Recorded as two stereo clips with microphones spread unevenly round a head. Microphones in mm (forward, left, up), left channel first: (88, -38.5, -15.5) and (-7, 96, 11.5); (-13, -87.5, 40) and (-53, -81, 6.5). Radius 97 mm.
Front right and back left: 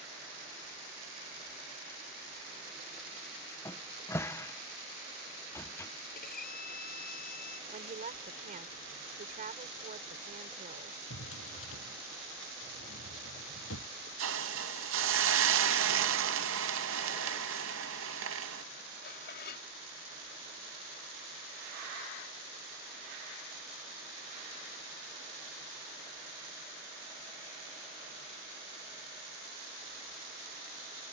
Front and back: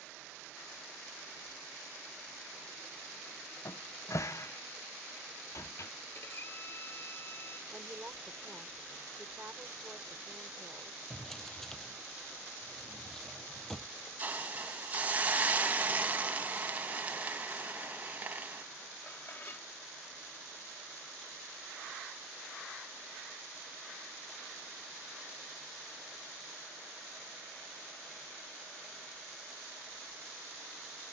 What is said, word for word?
When he left the camp, he traveled towards the sand hills.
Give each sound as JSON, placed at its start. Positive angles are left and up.
{"t": 3.6, "sound": "a cupboard door", "azimuth_deg": -45}
{"t": 6.2, "sound": "a violin", "azimuth_deg": -20}
{"t": 7.7, "sound": "a woman speaking", "azimuth_deg": 85}
{"t": 11.1, "sound": "a drawer", "azimuth_deg": -85}
{"t": 14.2, "sound": "a hiss", "azimuth_deg": 150}
{"t": 19.0, "sound": "dishes clattering", "azimuth_deg": -25}